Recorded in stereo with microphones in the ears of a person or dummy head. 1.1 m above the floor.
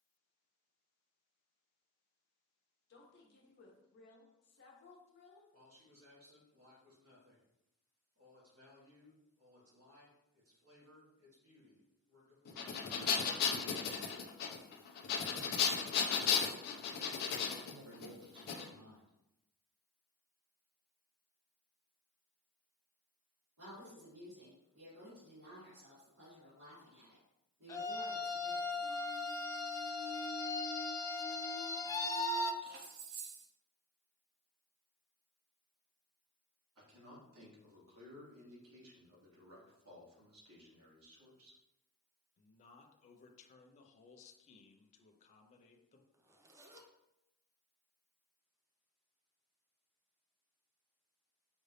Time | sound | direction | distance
2.9 | a woman speaking | 55° left (ahead or behind) | 1.1 m
5.5 | a man speaking | 70° right (ahead or behind) | 1.6 m
12.4 | breathing | 55° left (ahead or behind) | 0.6 m
17.7 | a man speaking | 80° right | 0.7 m
23.6 | a woman speaking | 70° right (ahead or behind) | 2 m
27.7 | a scream | 15° left (ahead or behind) | 0.5 m
32.6 | keys jangling | 50° right (ahead or behind) | 0.6 m
36.8 | a man speaking | 80° right | 1.9 m
42.4 | a man speaking | 40° left (ahead or behind) | 0.7 m
46.1 | a zipper | 15° right (ahead or behind) | 0.7 m